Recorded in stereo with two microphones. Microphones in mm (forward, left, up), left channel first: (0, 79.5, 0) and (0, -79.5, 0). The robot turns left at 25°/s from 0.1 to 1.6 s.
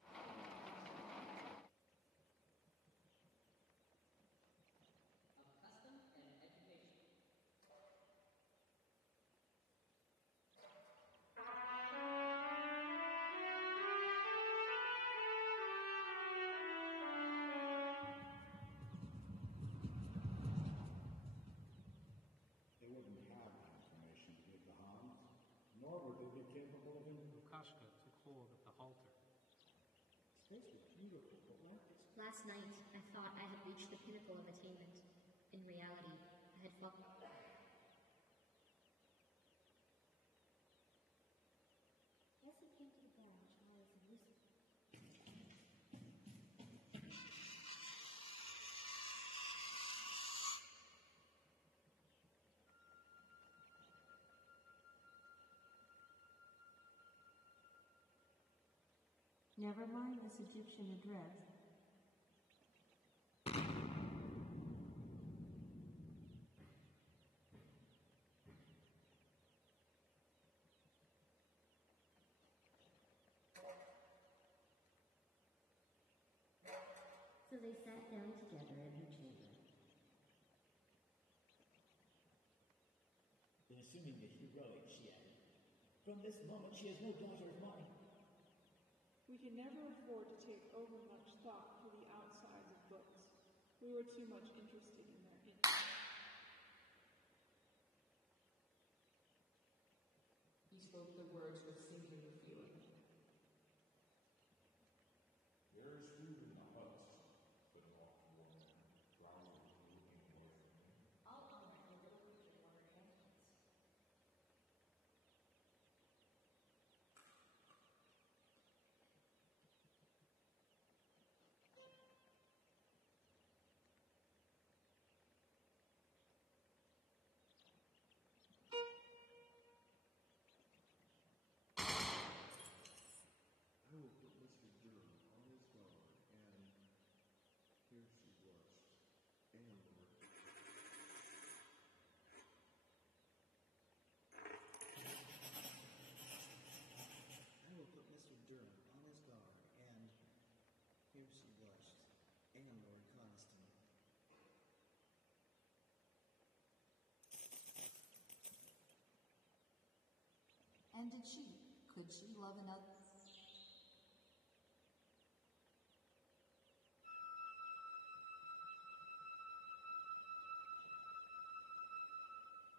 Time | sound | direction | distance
5.4 | a man speaking | 80° left | 8.5 m
7.6 | dishes clattering | 75° left (ahead or behind) | 5 m
11.4 | a trumpet | 80° left | 7.5 m
18.0 | a rattle | 40° right (ahead or behind) | 1.8 m
22.8 | a man speaking | 70° left (ahead or behind) | 4 m
27.3 | a man speaking | 5° right (ahead or behind) | 1.0 m
30.4 | a man speaking | 55° left (ahead or behind) | 2 m
32.2 | a woman speaking | 60° right (ahead or behind) | 2.5 m
37.0 | a sneeze | 5° left (ahead or behind) | 5 m
42.4 | a woman speaking | 50° left (ahead or behind) | 2.5 m
44.9 | running footsteps | 50° right (ahead or behind) | 4.5 m
47.1 | cutlery clinking | 40° left (ahead or behind) | 0.8 m
52.7 | a flute | 5° right (ahead or behind) | 8 m
59.6 | a woman speaking | 20° left (ahead or behind) | 1.2 m
63.5 | an explosion | 40° left (ahead or behind) | 0.6 m
66.6 | a thud | 5° right (ahead or behind) | 6.5 m
73.5 | dishes clattering | 55° right (ahead or behind) | 2 m
77.5 | a woman speaking | 5° left (ahead or behind) | 2.5 m
83.7 | a man speaking | 55° left (ahead or behind) | 3.5 m
89.3 | a woman speaking | 40° right (ahead or behind) | 3.5 m
95.6 | a clap | 25° right (ahead or behind) | 1.4 m
100.7 | a woman speaking | 25° left (ahead or behind) | 7 m
105.7 | a man speaking | 60° left (ahead or behind) | 7 m
111.2 | a woman speaking | 30° left (ahead or behind) | 9 m
117.2 | chewing | 20° right (ahead or behind) | 6.5 m
121.8 | a violin | 25° left (ahead or behind) | 3 m
128.7 | a violin | 35° right (ahead or behind) | 0.9 m
131.8 | a gunshot | centre (ahead or behind) | 1.1 m
133.8 | a man speaking | 15° right (ahead or behind) | 2.5 m
140.2 | a dropped coin | 80° left | 1.6 m
145.0 | writing | 10° right (ahead or behind) | 2.5 m
147.6 | a man speaking | 50° right (ahead or behind) | 2 m
154.3 | a gunshot | 50° left (ahead or behind) | 8.5 m
157.2 | a dropped coin | 5° left (ahead or behind) | 1.2 m
160.9 | a woman speaking | 30° left (ahead or behind) | 1.1 m
162.9 | a bird | 45° right (ahead or behind) | 3 m
167.0 | a flute | 55° left (ahead or behind) | 9.5 m